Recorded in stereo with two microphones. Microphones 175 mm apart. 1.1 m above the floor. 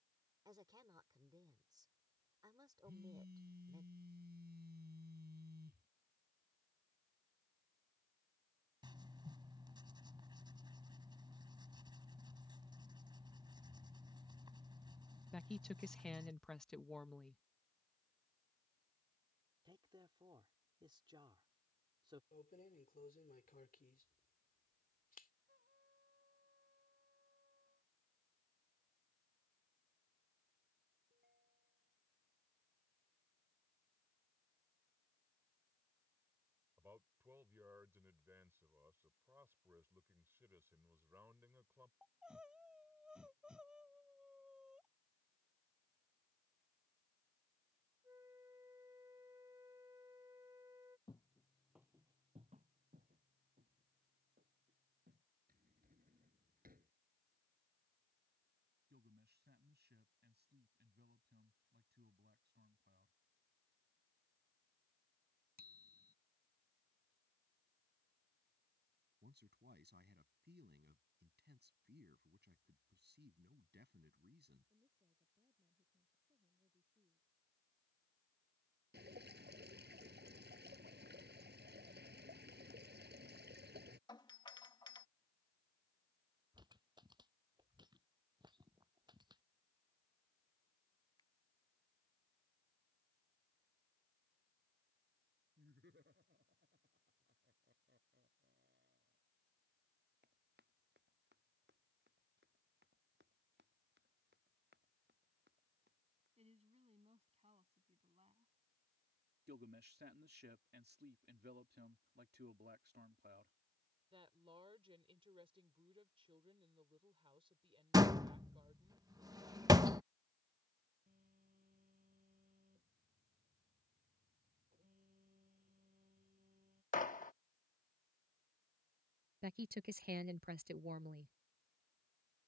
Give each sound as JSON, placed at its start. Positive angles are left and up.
{"t": 0.5, "sound": "a woman speaking", "side_deg": -25}
{"t": 2.8, "sound": "a phone buzzing", "side_deg": -65}
{"t": 8.8, "sound": "writing", "side_deg": -25}
{"t": 15.3, "sound": "a woman speaking", "side_deg": 5}
{"t": 19.6, "sound": "a man speaking", "side_deg": -25}
{"t": 22.3, "sound": "keys jangling", "side_deg": 55}
{"t": 25.5, "sound": "a trumpet", "side_deg": -65}
{"t": 31.1, "sound": "a ringtone", "side_deg": -80}
{"t": 36.8, "sound": "a man speaking", "side_deg": -15}
{"t": 42.0, "sound": "crying", "side_deg": -5}
{"t": 48.0, "sound": "a flute", "side_deg": -20}
{"t": 51.1, "sound": "footsteps", "side_deg": 25}
{"t": 55.5, "sound": "a drawer", "side_deg": -55}
{"t": 58.9, "sound": "a man speaking", "side_deg": -70}
{"t": 65.6, "sound": "a bicycle bell", "side_deg": -60}
{"t": 69.2, "sound": "a man speaking", "side_deg": -70}
{"t": 74.7, "sound": "a woman speaking", "side_deg": -30}
{"t": 78.9, "sound": "dripping", "side_deg": -70}
{"t": 84.1, "sound": "a doorbell", "side_deg": 25}
{"t": 86.5, "sound": "a pop", "side_deg": -25}
{"t": 91.2, "sound": "a finger snap", "side_deg": 25}
{"t": 95.6, "sound": "laughter", "side_deg": -90}
{"t": 100.2, "sound": "running footsteps", "side_deg": -70}
{"t": 106.4, "sound": "a woman speaking", "side_deg": -35}
{"t": 109.5, "sound": "a man speaking", "side_deg": -70}
{"t": 114.1, "sound": "a woman speaking", "side_deg": -30}
{"t": 117.9, "sound": "a door slam", "side_deg": -20}
{"t": 121.1, "sound": "a phone buzzing", "side_deg": -50}
{"t": 126.9, "sound": "a gunshot", "side_deg": 50}
{"t": 129.4, "sound": "a woman speaking", "side_deg": -60}